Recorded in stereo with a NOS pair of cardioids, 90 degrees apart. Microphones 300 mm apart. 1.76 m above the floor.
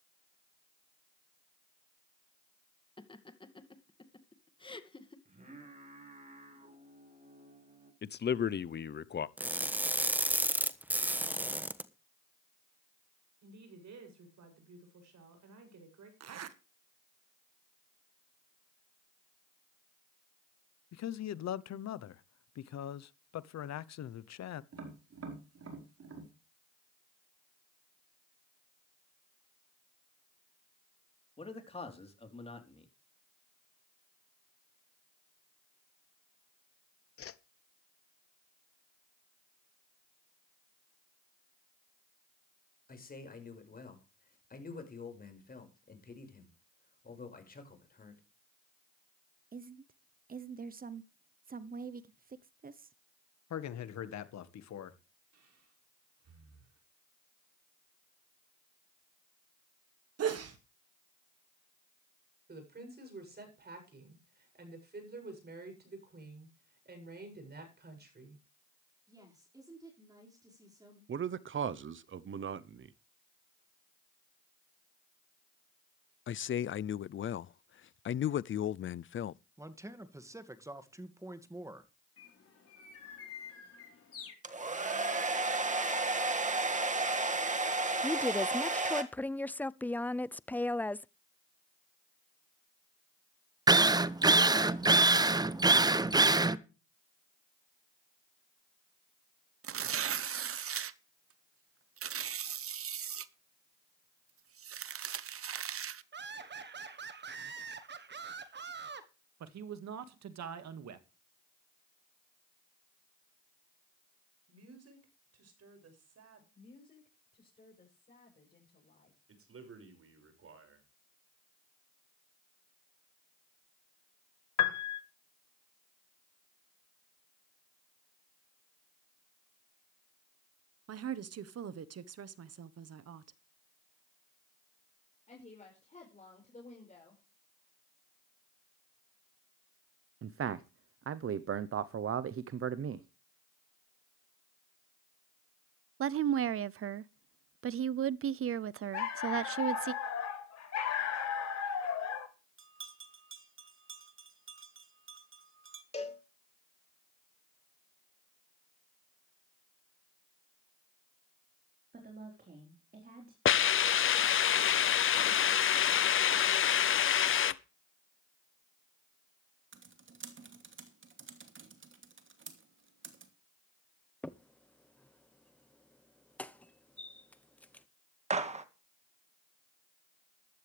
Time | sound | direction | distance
3.0 | laughter | 15° left | 2.5 m
5.2 | singing | 25° right | 7.5 m
8.0 | a man speaking | 35° left | 0.8 m
9.4 | crushing | 5° right | 1.3 m
13.4 | a woman speaking | 65° right | 7.5 m
16.2 | a zipper | 60° right | 1.6 m
20.9 | a man speaking | 60° left | 0.9 m
24.7 | tapping | 50° right | 5 m
31.4 | a man speaking | 20° left | 4 m
37.2 | a whoosh | 50° left | 0.8 m
42.9 | a man speaking | 30° left | 5.5 m
49.5 | a woman speaking | 30° right | 0.9 m
53.5 | a man speaking | 65° left | 1.7 m
55.3 | breathing | 55° right | 6 m
60.2 | a sneeze | 55° right | 1.6 m
62.5 | a woman speaking | 35° right | 8 m
69.1 | a woman speaking | 10° right | 5.5 m
71.1 | a man speaking | 40° right | 0.9 m
76.3 | a man speaking | 45° left | 0.5 m
79.6 | a man speaking | 10° right | 2 m
82.2 | a bird | 50° left | 5 m
84.4 | a hair dryer | 25° right | 2 m
88.0 | a woman speaking | 5° left | 0.5 m
93.7 | a drill | 15° right | 0.8 m
99.6 | tearing paper | 50° right | 1.0 m
106.1 | laughter | 35° right | 1.4 m
109.4 | a man speaking | 65° right | 2 m
114.5 | a woman speaking | 55° right | 6.5 m
116.5 | a woman speaking | 30° left | 8.5 m
119.3 | a man speaking | 45° right | 6 m
124.6 | a piano | 65° left | 1.6 m
130.9 | a woman speaking | 55° right | 1.3 m
135.3 | a woman speaking | 25° left | 5 m
140.2 | a man speaking | 50° right | 0.9 m
146.0 | a woman speaking | 45° right | 0.6 m
148.9 | a dog barking | 65° left | 3.5 m
152.6 | a bell | 45° right | 1.9 m
155.9 | a cowbell | 20° left | 3.5 m
161.9 | a woman speaking | 30° right | 4.5 m
163.4 | a hiss | 45° left | 0.7 m
169.7 | typing on a keyboard | 40° right | 2.5 m
174.2 | a crack | 5° left | 1.1 m
178.3 | a gunshot | 20° right | 1.8 m